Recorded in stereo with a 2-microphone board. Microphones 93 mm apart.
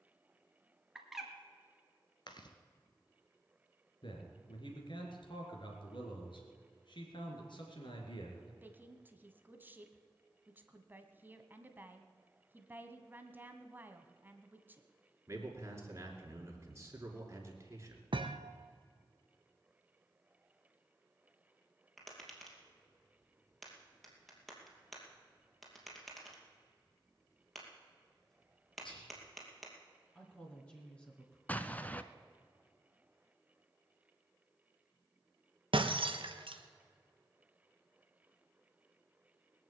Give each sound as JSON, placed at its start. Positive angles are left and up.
{"t": 0.9, "sound": "a bird", "side_deg": -5, "distance_m": 1.6}
{"t": 2.3, "sound": "chewing", "side_deg": 55, "distance_m": 1.3}
{"t": 4.0, "sound": "a man speaking", "side_deg": 65, "distance_m": 3.0}
{"t": 8.6, "sound": "a woman speaking", "side_deg": -25, "distance_m": 1.1}
{"t": 15.3, "sound": "a man speaking", "side_deg": -35, "distance_m": 2.5}
{"t": 18.1, "sound": "a thud", "side_deg": -75, "distance_m": 0.9}
{"t": 22.0, "sound": "tapping", "side_deg": 5, "distance_m": 3.0}
{"t": 28.9, "sound": "whispering", "side_deg": 70, "distance_m": 4.5}
{"t": 30.1, "sound": "a woman speaking", "side_deg": 10, "distance_m": 2.0}
{"t": 31.5, "sound": "an explosion", "side_deg": 15, "distance_m": 0.6}
{"t": 35.7, "sound": "breaking glass", "side_deg": -80, "distance_m": 1.1}